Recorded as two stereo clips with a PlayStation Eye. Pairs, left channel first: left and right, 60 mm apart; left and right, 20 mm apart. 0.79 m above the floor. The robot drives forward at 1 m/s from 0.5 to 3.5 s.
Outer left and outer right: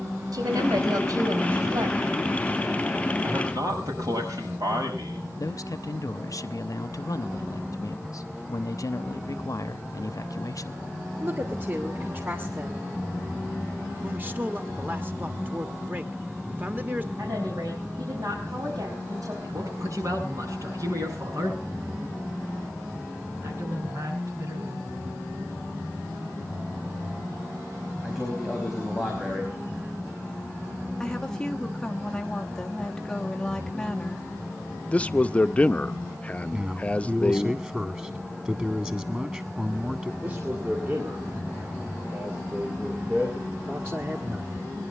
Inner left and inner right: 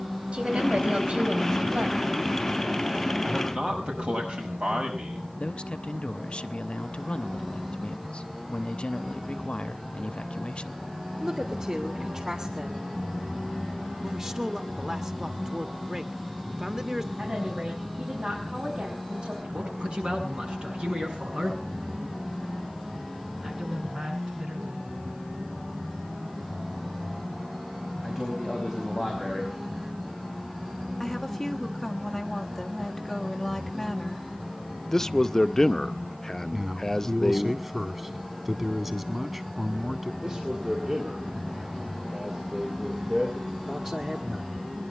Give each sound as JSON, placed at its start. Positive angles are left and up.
{"t": 0.3, "sound": "a woman speaking", "side_deg": -85, "distance_m": 4.0}
{"t": 3.2, "sound": "a man speaking", "side_deg": -70, "distance_m": 6.0}
{"t": 5.4, "sound": "a man speaking", "side_deg": 65, "distance_m": 0.8}
{"t": 11.2, "sound": "a woman speaking", "side_deg": -40, "distance_m": 1.9}
{"t": 14.0, "sound": "a man speaking", "side_deg": -30, "distance_m": 1.3}
{"t": 17.2, "sound": "a woman speaking", "side_deg": -60, "distance_m": 4.5}
{"t": 19.4, "sound": "a man speaking", "side_deg": -55, "distance_m": 7.5}
{"t": 23.4, "sound": "a woman speaking", "side_deg": -45, "distance_m": 9.0}
{"t": 28.0, "sound": "a man speaking", "side_deg": 0, "distance_m": 4.0}
{"t": 31.0, "sound": "a woman speaking", "side_deg": 10, "distance_m": 1.5}
{"t": 34.9, "sound": "a man speaking", "side_deg": 20, "distance_m": 0.5}
{"t": 36.5, "sound": "a man speaking", "side_deg": -20, "distance_m": 1.8}
{"t": 40.2, "sound": "a man speaking", "side_deg": -25, "distance_m": 3.0}
{"t": 43.7, "sound": "a man speaking", "side_deg": -45, "distance_m": 1.4}